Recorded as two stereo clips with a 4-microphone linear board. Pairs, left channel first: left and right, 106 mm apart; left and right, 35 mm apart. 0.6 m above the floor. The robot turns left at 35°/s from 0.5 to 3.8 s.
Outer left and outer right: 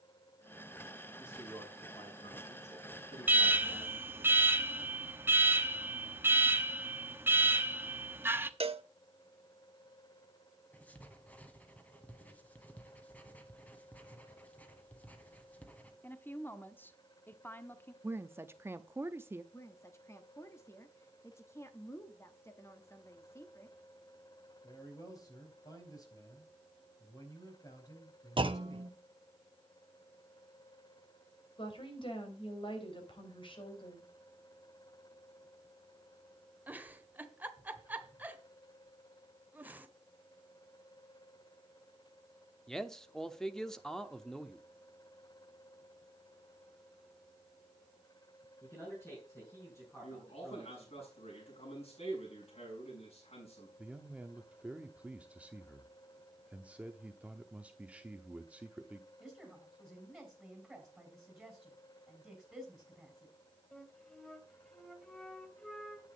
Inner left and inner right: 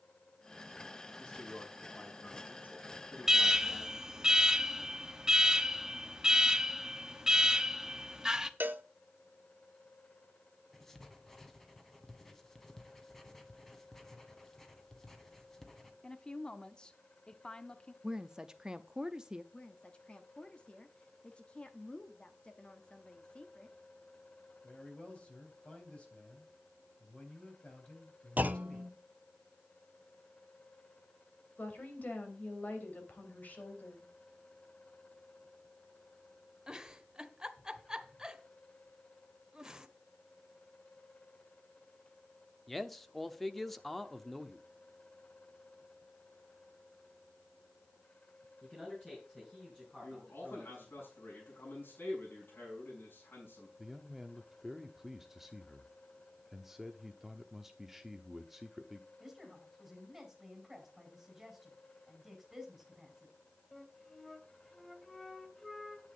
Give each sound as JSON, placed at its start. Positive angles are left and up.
{"t": 1.2, "sound": "a man speaking", "azimuth_deg": 160, "distance_m": 6.0}
{"t": 3.3, "sound": "an alarm", "side_deg": -15, "distance_m": 0.8}
{"t": 8.6, "sound": "a cowbell", "side_deg": -60, "distance_m": 0.8}
{"t": 10.7, "sound": "writing", "side_deg": 15, "distance_m": 1.6}
{"t": 16.0, "sound": "a woman speaking", "side_deg": 20, "distance_m": 0.9}
{"t": 18.0, "sound": "a woman speaking", "side_deg": -20, "distance_m": 0.6}
{"t": 19.5, "sound": "a woman speaking", "side_deg": 25, "distance_m": 1.3}
{"t": 24.6, "sound": "a man speaking", "side_deg": 30, "distance_m": 3.0}
{"t": 28.4, "sound": "a clunk", "side_deg": -50, "distance_m": 0.9}
{"t": 31.6, "sound": "a woman speaking", "side_deg": 50, "distance_m": 3.5}
{"t": 36.7, "sound": "a giggle", "side_deg": -15, "distance_m": 1.1}
{"t": 42.7, "sound": "a man speaking", "side_deg": 5, "distance_m": 0.9}
{"t": 48.6, "sound": "a man speaking", "side_deg": 20, "distance_m": 5.0}
{"t": 50.0, "sound": "a man speaking", "side_deg": 65, "distance_m": 6.0}
{"t": 53.8, "sound": "a man speaking", "side_deg": -10, "distance_m": 0.9}
{"t": 59.2, "sound": "a woman speaking", "side_deg": 0, "distance_m": 5.5}
{"t": 63.7, "sound": "a flute", "side_deg": 5, "distance_m": 1.4}